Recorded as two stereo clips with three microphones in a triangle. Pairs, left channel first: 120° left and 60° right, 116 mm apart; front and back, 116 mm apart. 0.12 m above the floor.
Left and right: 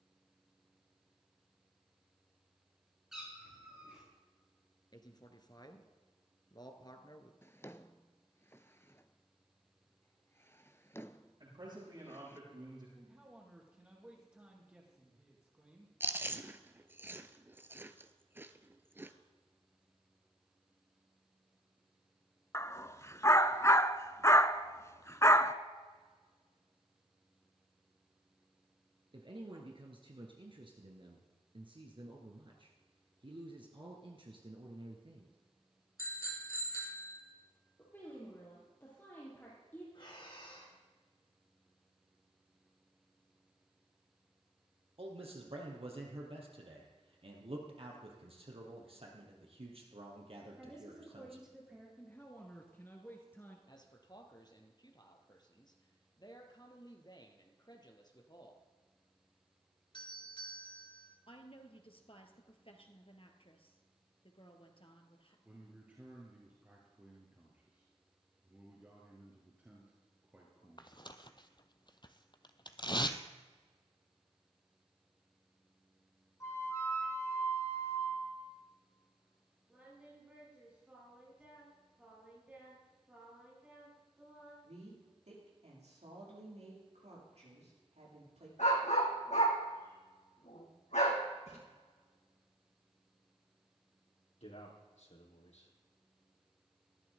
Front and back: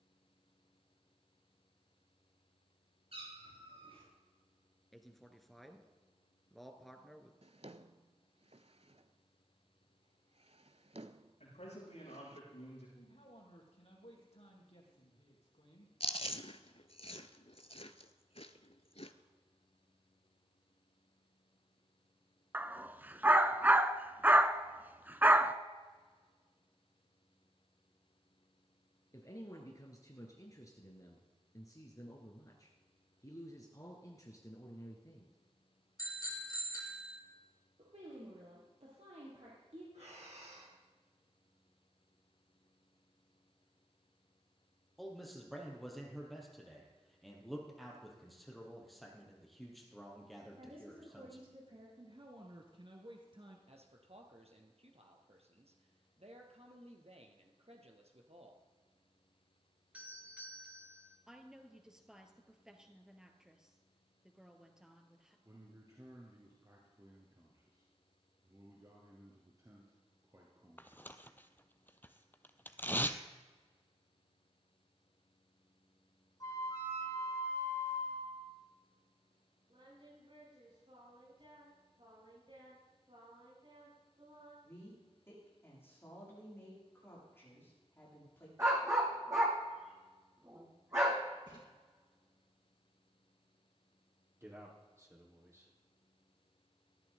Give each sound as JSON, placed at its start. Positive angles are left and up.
{"t": 3.1, "sound": "a cat meowing", "azimuth_deg": -145, "distance_m": 7.5}
{"t": 4.9, "sound": "a man speaking", "azimuth_deg": 90, "distance_m": 1.5}
{"t": 7.4, "sound": "a drawer", "azimuth_deg": -175, "distance_m": 0.6}
{"t": 11.4, "sound": "a man speaking", "azimuth_deg": -10, "distance_m": 7.5}
{"t": 13.0, "sound": "a man speaking", "azimuth_deg": 20, "distance_m": 4.0}
{"t": 16.0, "sound": "chewing", "azimuth_deg": 10, "distance_m": 0.7}
{"t": 22.5, "sound": "a dog barking", "azimuth_deg": 125, "distance_m": 0.6}
{"t": 29.1, "sound": "a man speaking", "azimuth_deg": -50, "distance_m": 1.9}
{"t": 36.0, "sound": "a bicycle bell", "azimuth_deg": 60, "distance_m": 3.0}
{"t": 37.8, "sound": "a woman speaking", "azimuth_deg": -170, "distance_m": 3.5}
{"t": 39.9, "sound": "breathing", "azimuth_deg": 165, "distance_m": 4.5}
{"t": 45.0, "sound": "a man speaking", "azimuth_deg": -90, "distance_m": 3.0}
{"t": 50.6, "sound": "a woman speaking", "azimuth_deg": -145, "distance_m": 6.5}
{"t": 52.0, "sound": "a man speaking", "azimuth_deg": -175, "distance_m": 1.5}
{"t": 53.7, "sound": "a man speaking", "azimuth_deg": 170, "distance_m": 2.5}
{"t": 59.9, "sound": "a doorbell", "azimuth_deg": 105, "distance_m": 3.0}
{"t": 61.3, "sound": "a woman speaking", "azimuth_deg": 95, "distance_m": 2.0}
{"t": 65.5, "sound": "a man speaking", "azimuth_deg": -130, "distance_m": 2.5}
{"t": 70.8, "sound": "tearing paper", "azimuth_deg": 75, "distance_m": 0.8}
{"t": 76.4, "sound": "a flute", "azimuth_deg": 55, "distance_m": 3.5}
{"t": 79.7, "sound": "singing", "azimuth_deg": -140, "distance_m": 8.5}
{"t": 84.6, "sound": "a woman speaking", "azimuth_deg": -70, "distance_m": 7.5}
{"t": 88.6, "sound": "a dog barking", "azimuth_deg": 115, "distance_m": 3.5}
{"t": 91.5, "sound": "a splash", "azimuth_deg": 130, "distance_m": 6.5}
{"t": 94.4, "sound": "a man speaking", "azimuth_deg": 115, "distance_m": 4.0}